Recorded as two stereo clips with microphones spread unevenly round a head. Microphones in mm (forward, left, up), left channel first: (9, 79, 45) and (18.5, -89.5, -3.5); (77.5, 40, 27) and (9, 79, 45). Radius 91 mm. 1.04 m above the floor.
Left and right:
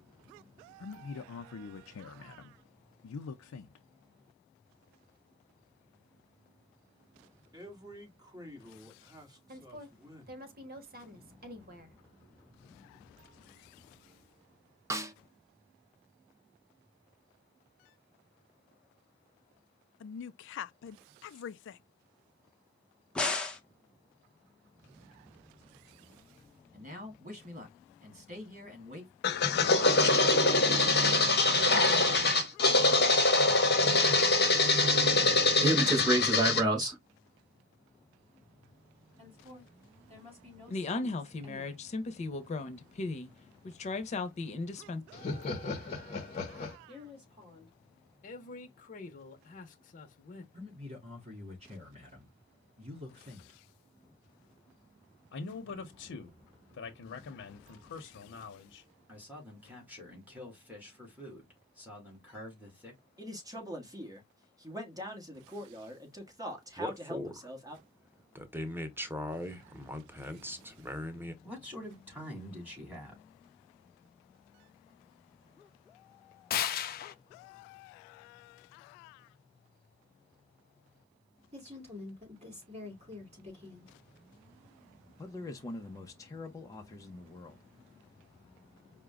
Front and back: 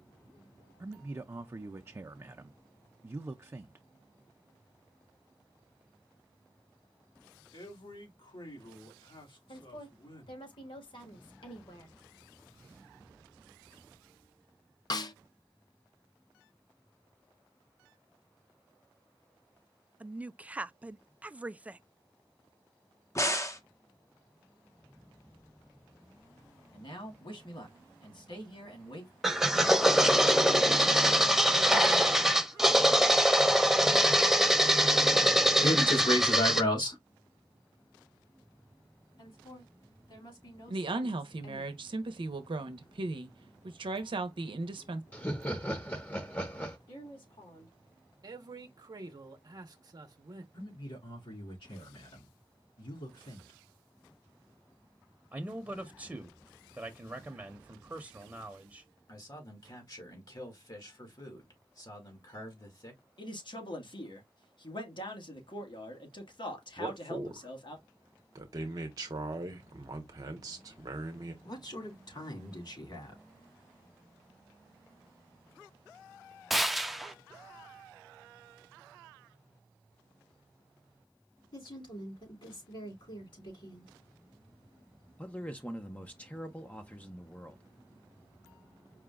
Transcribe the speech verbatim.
Permit me to offer you a chair, madam. You look faint. Every cradle asks us when. There must be no sadness anywhere. A new cap and everything. And now, wish me luck, and stay here and wait. He just raised his eyebrows. In the unhealthy marriage, sympathy will grow into pity, which drives out the indispensable. Here is Pond. Every cradle asks us when. Permit me to offer you a chair, madam. You look faint. I know but of two that I can recommend from personal knowledge. I saw them capture and kill fish for food. Saw them carve the thick. In his trouble and fear, he went down into the courtyard and took thought how what to help for? himself out. That they may try a month hence to marry me. What sort of time did she have? This gentleman put this very clear to Big Hand. Butler is one of the most terrible authors in the world.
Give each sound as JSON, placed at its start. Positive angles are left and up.
{"t": 0.8, "sound": "a man speaking", "azimuth_deg": 90, "distance_m": 0.6}
{"t": 7.5, "sound": "a man speaking", "azimuth_deg": -20, "distance_m": 1.9}
{"t": 9.5, "sound": "a woman speaking", "azimuth_deg": -55, "distance_m": 1.2}
{"t": 14.9, "sound": "a snare drum", "azimuth_deg": 0, "distance_m": 0.5}
{"t": 20.0, "sound": "a woman speaking", "azimuth_deg": 70, "distance_m": 0.5}
{"t": 23.1, "sound": "a crack", "azimuth_deg": 0, "distance_m": 1.0}
{"t": 26.7, "sound": "a man speaking", "azimuth_deg": -45, "distance_m": 2.0}
{"t": 29.2, "sound": "a drill", "azimuth_deg": 60, "distance_m": 0.9}
{"t": 35.6, "sound": "a man speaking", "azimuth_deg": -25, "distance_m": 3.0}
{"t": 39.2, "sound": "a woman speaking", "azimuth_deg": -35, "distance_m": 4.0}
{"t": 40.7, "sound": "a woman speaking", "azimuth_deg": 150, "distance_m": 0.8}
{"t": 45.1, "sound": "laughter", "azimuth_deg": 35, "distance_m": 0.9}
{"t": 46.9, "sound": "a woman speaking", "azimuth_deg": -30, "distance_m": 2.0}
{"t": 48.2, "sound": "a man speaking", "azimuth_deg": 135, "distance_m": 0.9}
{"t": 50.5, "sound": "a man speaking", "azimuth_deg": -40, "distance_m": 3.0}
{"t": 55.3, "sound": "a man speaking", "azimuth_deg": 75, "distance_m": 0.9}
{"t": 59.1, "sound": "a man speaking", "azimuth_deg": -15, "distance_m": 2.0}
{"t": 63.2, "sound": "a man speaking", "azimuth_deg": -20, "distance_m": 1.4}
{"t": 66.8, "sound": "a man speaking", "azimuth_deg": -155, "distance_m": 0.8}
{"t": 71.4, "sound": "a man speaking", "azimuth_deg": -10, "distance_m": 3.0}
{"t": 76.5, "sound": "a gunshot", "azimuth_deg": 55, "distance_m": 0.6}
{"t": 81.5, "sound": "a woman speaking", "azimuth_deg": -35, "distance_m": 3.5}
{"t": 85.2, "sound": "a man speaking", "azimuth_deg": 10, "distance_m": 0.8}